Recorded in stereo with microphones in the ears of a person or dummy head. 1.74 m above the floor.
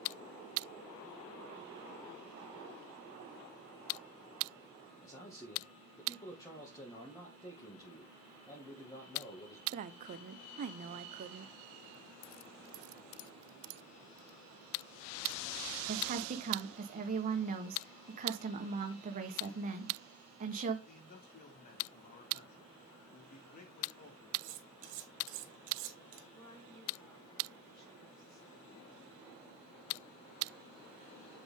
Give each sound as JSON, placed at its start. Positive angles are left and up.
{"t": 5.0, "sound": "a man speaking", "side_deg": 20, "distance_m": 2.0}
{"t": 9.7, "sound": "a woman speaking", "side_deg": -35, "distance_m": 0.6}
{"t": 15.9, "sound": "a woman speaking", "side_deg": -40, "distance_m": 1.3}
{"t": 20.9, "sound": "a man speaking", "side_deg": 50, "distance_m": 2.5}
{"t": 24.4, "sound": "cutlery clinking", "side_deg": -50, "distance_m": 1.3}
{"t": 26.3, "sound": "a woman speaking", "side_deg": 15, "distance_m": 4.5}